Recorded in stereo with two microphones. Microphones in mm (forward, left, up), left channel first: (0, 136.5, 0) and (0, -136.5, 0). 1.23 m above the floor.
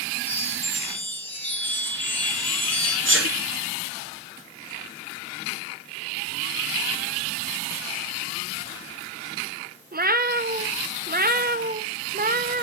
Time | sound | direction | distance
0.3 | a chime | 5° left (ahead or behind) | 5.5 m
3.0 | a sneeze | 45° right (ahead or behind) | 1.0 m
9.9 | a cat meowing | 35° right (ahead or behind) | 0.5 m